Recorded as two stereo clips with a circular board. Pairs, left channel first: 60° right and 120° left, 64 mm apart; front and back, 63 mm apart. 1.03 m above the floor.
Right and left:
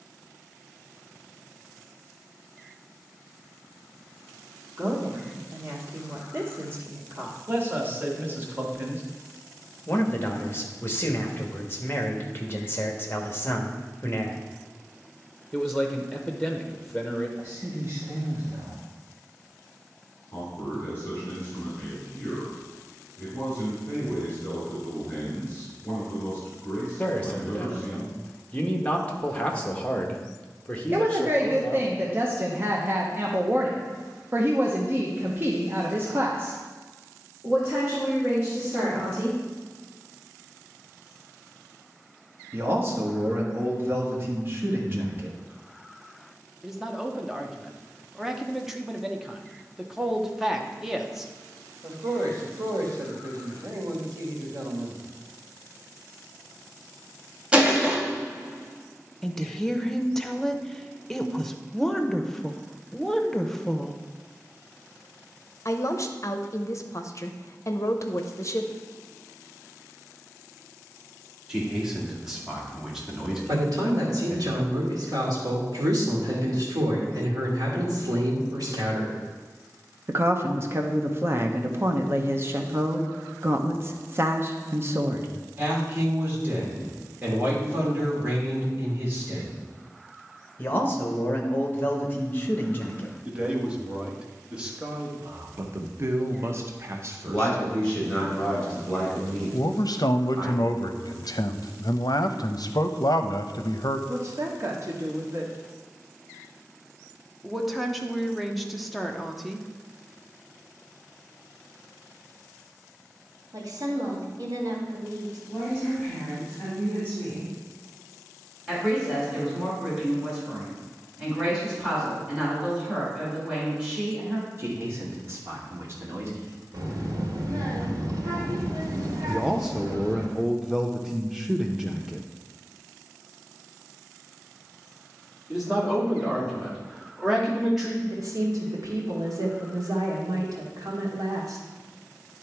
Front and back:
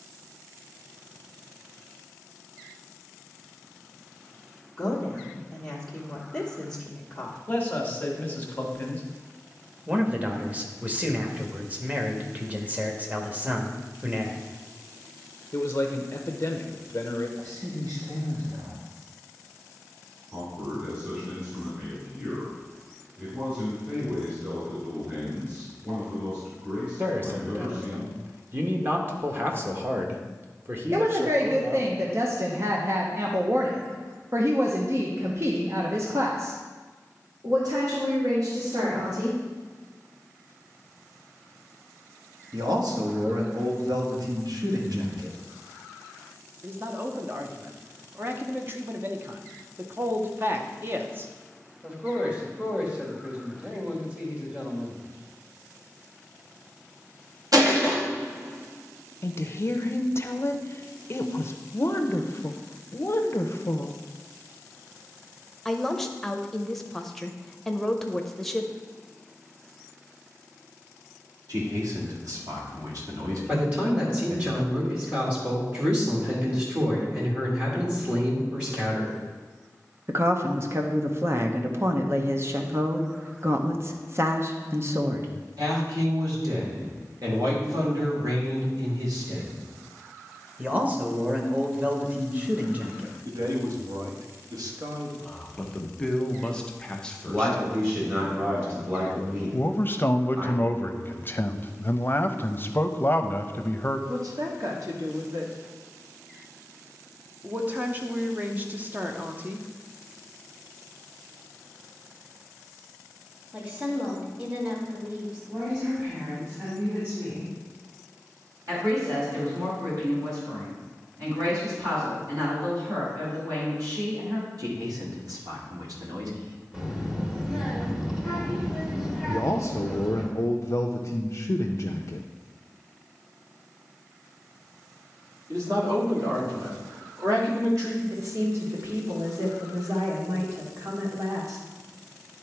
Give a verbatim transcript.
Go there and ask him what this instrument cost. "Bless us," said Missus Clubkins. One of the daughters was soon afterwards married to Genseric's eldest son, Uner. It was like an epidemic of veneration. I see these things now. Awkward as such an instrument may appear, it was in Feyway's delicate little hands one of the most graceful I've ever seen. You need not to pull half so hard, for he. It was a very good thing that Dustin had had ample warning, for he was indeed competing out of his class. What time shall we arrange to start, Auntie? He also wore an old velveteen shooting jacket. It is not open to argument, or academic treatment of any kind. The cold fact is... Of course, of course, said the prisoner. Anyone can see he's a gentleman. And to hear him tell it, it was wonderful, wonderful. I launched out in this posture and rowed towards the ship. She hastened to the spot from which the noise came. By the time that Saint John wrote his gospel, Jerusalem had been destroyed and her inhabitants slain or scattered. The coffin was covered with a flag, and upon it lay his chapeau, gauntlets, sash, and sword. Our king was dead, and white thunder reigned in his stead. He also wore an old velveteen shooting jacket. The day was bright, the sky, but the bill must pass first. What we should not rise to the black of me. Wolverstone looked him over in contempt, then laughed and spoke loud enough to be heard. What's that got to do with it? What time shall we arrange to start, Auntie? Like sunlight in and out the leaves. Where's her parents? Have you been speaking? At recess, there was more grouping and whispering, and Grace was puzzled and not a little hurt over the way in which she and her... She hastened to the spot from which the noise came. He also wore an old velveteen shooting jacket. It is not open to argument, or academic treatment. It seemed to the people as if the Messiah might have come at last.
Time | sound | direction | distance
4.8 | a woman speaking | 80° left | 1.3 m
7.5 | a man speaking | 60° left | 1.4 m
9.9 | a man speaking | 115° right | 1.1 m
15.5 | a man speaking | 25° left | 0.7 m
17.4 | a man speaking | 170° left | 1.5 m
20.3 | a man speaking | 120° right | 3 m
27.0 | a man speaking | 130° right | 1.2 m
30.9 | a woman speaking | 160° left | 0.8 m
37.4 | a woman speaking | 170° right | 2 m
42.5 | a man speaking | 175° left | 1.5 m
46.6 | a man speaking | 160° right | 0.8 m
51.8 | a man speaking | 115° left | 2.0 m
57.5 | crushing | 170° right | 1.7 m
59.2 | a woman speaking | 25° left | 0.7 m
65.7 | a woman speaking | 85° right | 0.7 m
71.5 | a man speaking | 155° right | 2 m
73.5 | a man speaking | 120° left | 1.9 m
80.1 | a woman speaking | 150° left | 0.8 m
85.6 | a man speaking | straight behind | 3 m
90.6 | a man speaking | 115° right | 1.2 m
93.2 | a man speaking | 165° right | 1.4 m
95.2 | a man speaking | 75° left | 0.7 m
97.3 | a man speaking | 130° right | 3.5 m
99.5 | a man speaking | 55° right | 0.6 m
104.1 | a woman speaking | 160° left | 1.6 m
107.4 | a woman speaking | 155° right | 0.7 m
113.5 | a woman speaking | 115° left | 2.5 m
115.5 | a woman speaking | 125° right | 3 m
118.7 | a woman speaking | 155° right | 4 m
124.6 | a man speaking | 170° left | 2 m
126.7 | a child speaking | 100° left | 1.6 m
129.3 | a man speaking | 35° left | 0.5 m
135.5 | a man speaking | 155° right | 2.5 m
138.1 | a woman speaking | 145° left | 2 m